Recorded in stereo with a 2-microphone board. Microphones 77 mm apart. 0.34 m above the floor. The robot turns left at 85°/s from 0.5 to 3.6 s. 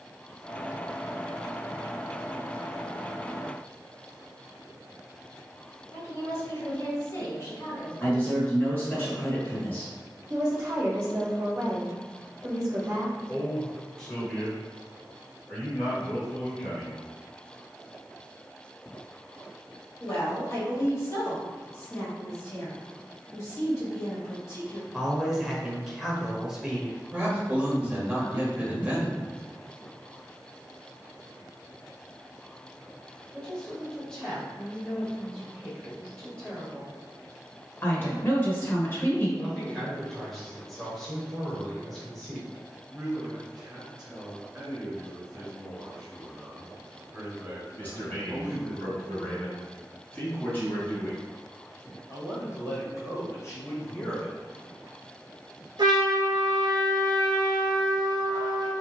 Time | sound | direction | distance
5.9 | a woman speaking | 40° left (ahead or behind) | 2.0 m
8.0 | a man speaking | 25° left (ahead or behind) | 1.5 m
10.3 | a woman speaking | 40° right (ahead or behind) | 1.2 m
13.3 | a man speaking | 15° left (ahead or behind) | 1.3 m
20.0 | a woman speaking | 45° left (ahead or behind) | 1.6 m
24.9 | a man speaking | 10° right (ahead or behind) | 1.0 m
27.1 | a man speaking | 20° right (ahead or behind) | 1.4 m
33.3 | a woman speaking | 15° left (ahead or behind) | 1.6 m
37.8 | a woman speaking | 30° left (ahead or behind) | 1.1 m
39.4 | a man speaking | 5° left (ahead or behind) | 1.2 m
42.9 | a man speaking | 25° right (ahead or behind) | 1.7 m
47.8 | a man speaking | 25° left (ahead or behind) | 1.6 m
52.1 | a man speaking | 40° left (ahead or behind) | 1.9 m
55.8 | a trumpet | 80° right | 0.8 m